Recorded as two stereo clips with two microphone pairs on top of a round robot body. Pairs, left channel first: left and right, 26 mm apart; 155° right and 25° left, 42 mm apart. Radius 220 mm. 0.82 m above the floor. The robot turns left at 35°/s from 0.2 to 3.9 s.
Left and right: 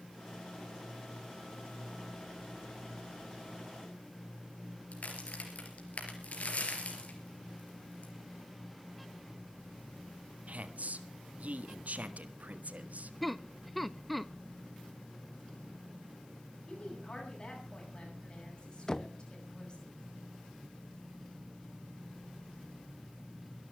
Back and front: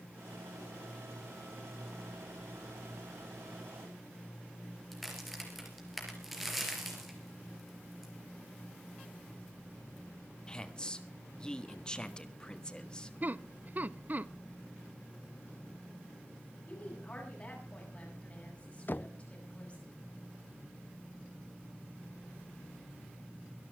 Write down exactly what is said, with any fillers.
Hence, ye enchanted princes. Hmm, hmm, hmm. You needn't argue that point, Lieutenant, as he stood up to get closer.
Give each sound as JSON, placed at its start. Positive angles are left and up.
{"t": 4.9, "sound": "a crack", "azimuth_deg": 110, "distance_m": 4.0}
{"t": 10.5, "sound": "a woman speaking", "azimuth_deg": -85, "distance_m": 1.6}
{"t": 13.2, "sound": "laughter", "azimuth_deg": 0, "distance_m": 1.1}
{"t": 16.7, "sound": "a woman speaking", "azimuth_deg": 140, "distance_m": 9.0}
{"t": 18.9, "sound": "knocking", "azimuth_deg": 155, "distance_m": 0.5}